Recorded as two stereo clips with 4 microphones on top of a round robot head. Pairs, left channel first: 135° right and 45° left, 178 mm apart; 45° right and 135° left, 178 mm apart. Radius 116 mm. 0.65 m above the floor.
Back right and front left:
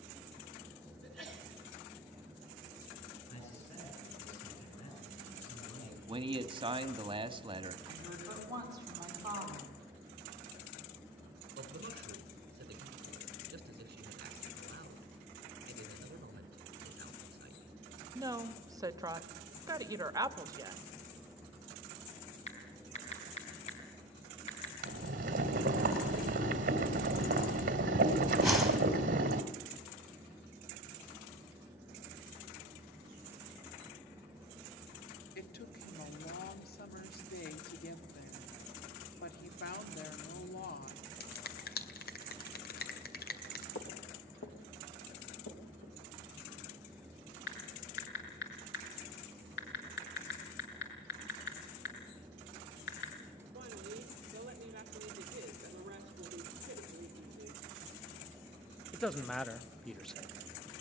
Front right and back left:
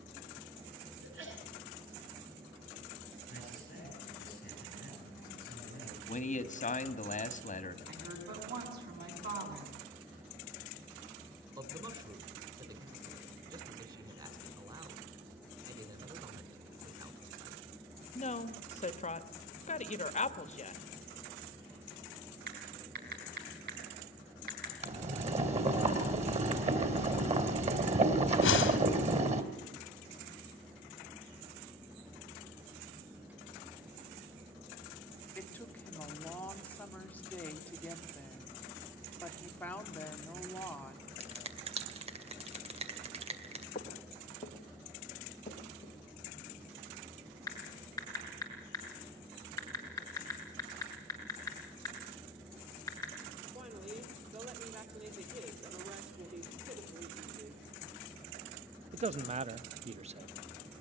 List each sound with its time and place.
1.0 s a sneeze: 135° left, 9.5 m
3.3 s a man speaking: 85° right, 10 m
6.1 s a man speaking: 15° right, 1.4 m
7.9 s a woman speaking: 110° left, 6.5 m
11.6 s a man speaking: 70° left, 2 m
18.1 s a woman speaking: 20° right, 1.4 m
22.5 s typing on a keyboard: 170° left, 5 m
24.8 s boiling: 85° left, 2.5 m
28.4 s a whoosh: 45° right, 1.8 m
35.4 s a woman speaking: 125° right, 1.7 m
41.2 s a finger snap: 170° right, 2.5 m
43.8 s footsteps: 100° right, 4 m; by 46.0 s 110° right, 6 m
47.5 s typing on a keyboard: 115° right, 5.5 m
53.5 s a woman speaking: 85° left, 2.0 m
58.9 s a man speaking: 135° left, 0.7 m